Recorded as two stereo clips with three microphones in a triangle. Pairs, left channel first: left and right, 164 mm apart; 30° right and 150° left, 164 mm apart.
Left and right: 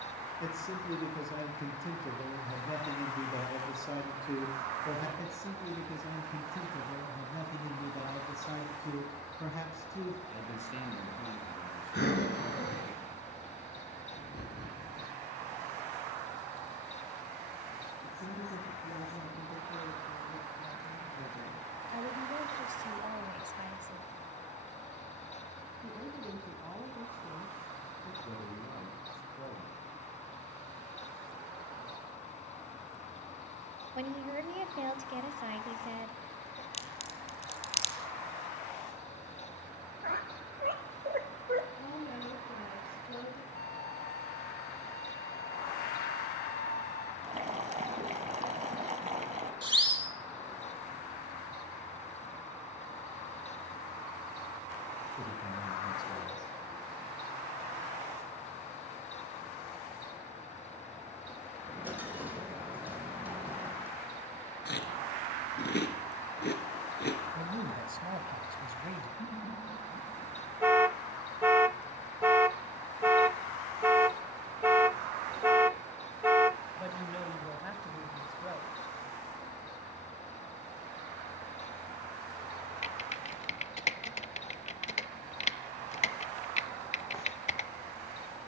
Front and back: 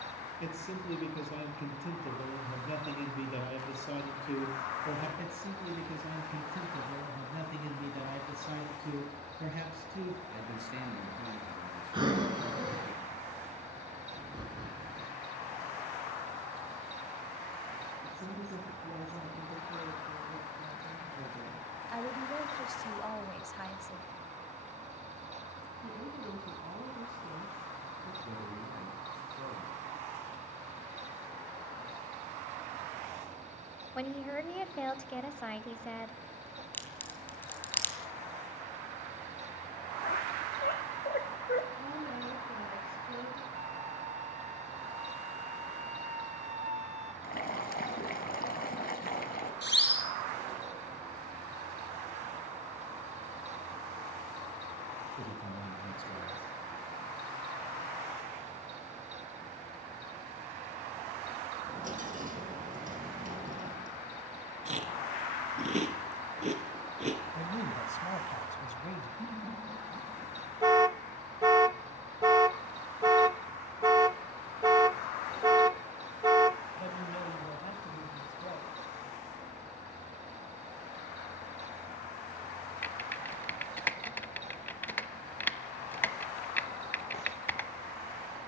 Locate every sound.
0.4 s a man speaking: 20° left, 6 m
5.2 s a man speaking: 160° left, 3 m
10.3 s a man speaking: 140° left, 6 m
11.9 s breathing: 90° left, 3.5 m
18.0 s a woman speaking: 105° left, 3.5 m
21.9 s a woman speaking: 120° right, 1.7 m
25.8 s a woman speaking: 170° left, 3 m
28.2 s a man speaking: 145° left, 5 m
34.0 s a woman speaking: 115° right, 1.3 m
36.7 s a crack: 45° left, 2.5 m
40.0 s a squeak: 55° right, 2 m
41.8 s a woman speaking: 120° left, 6.5 m
43.5 s a flute: 105° left, 1.5 m
47.2 s boiling: 45° right, 2.5 m
49.6 s a siren: 25° right, 6.5 m
55.2 s a man speaking: 25° left, 4.5 m
61.6 s a dropped coin: 170° right, 3.5 m
64.7 s chewing: 105° left, 2 m
67.3 s a man speaking: 70° right, 1.7 m
69.2 s laughter: 70° left, 5 m
70.6 s an alarm: 155° right, 0.7 m
76.8 s a woman speaking: straight ahead, 2.5 m
82.8 s typing on a keyboard: 45° left, 0.8 m
87.1 s a drawer: 20° left, 9 m